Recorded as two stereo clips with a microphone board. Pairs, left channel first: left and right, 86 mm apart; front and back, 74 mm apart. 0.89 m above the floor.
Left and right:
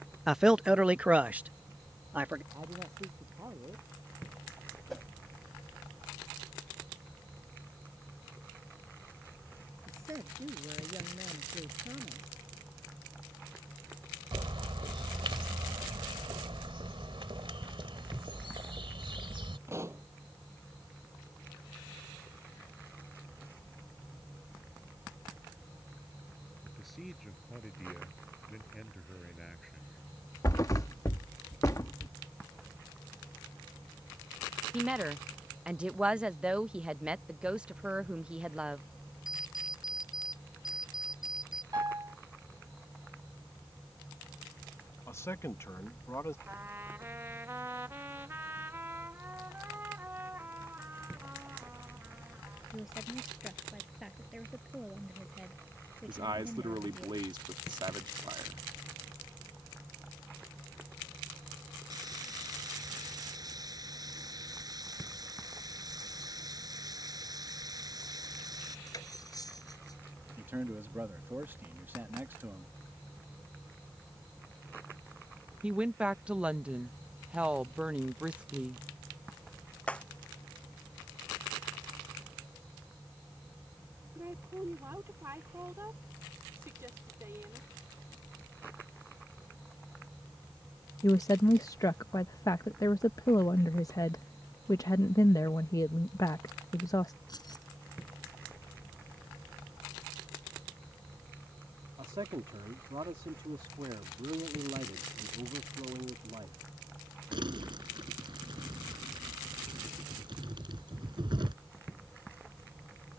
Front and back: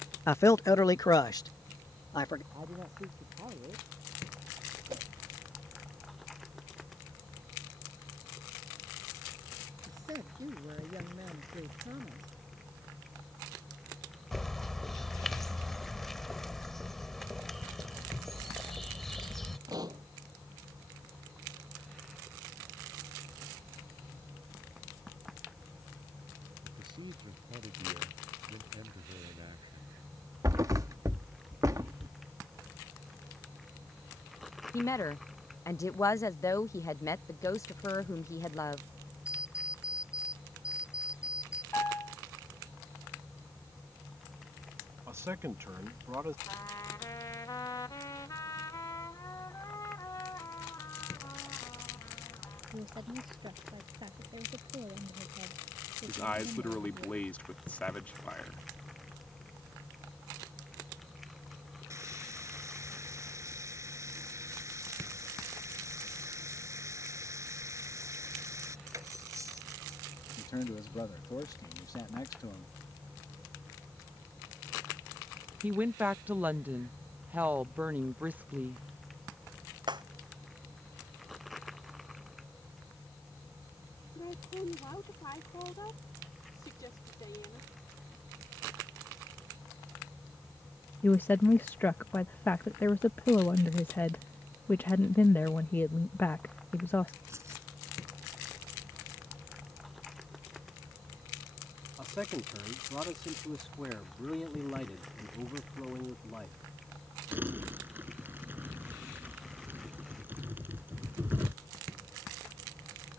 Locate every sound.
0.3 s a man speaking: 5° right; by 2.4 s 20° right
2.5 s a man speaking: 145° right
4.9 s a whoosh: straight behind
9.9 s a woman speaking: 145° right
14.3 s a bird: 85° right
19.7 s a pop: 145° right
26.6 s a man speaking: straight behind
30.4 s a thud: 140° left
34.7 s a woman speaking: 15° right
39.2 s an alarm clock: 105° right
41.7 s a piano: 50° right
45.1 s a man speaking: 140° left
46.5 s a trumpet: 30° right
52.7 s a woman speaking: 175° right
56.1 s a man speaking: 70° right
61.9 s frying: 130° right
68.9 s cutlery clinking: 135° left
70.4 s a man speaking: 25° right
75.6 s a woman speaking: 150° right
79.9 s breaking glass: 165° left
84.2 s a woman speaking: 30° right
91.0 s a woman speaking: 55° left
97.3 s keys jangling: 130° left
102.0 s a man speaking: 85° right
107.3 s crumpling: 115° right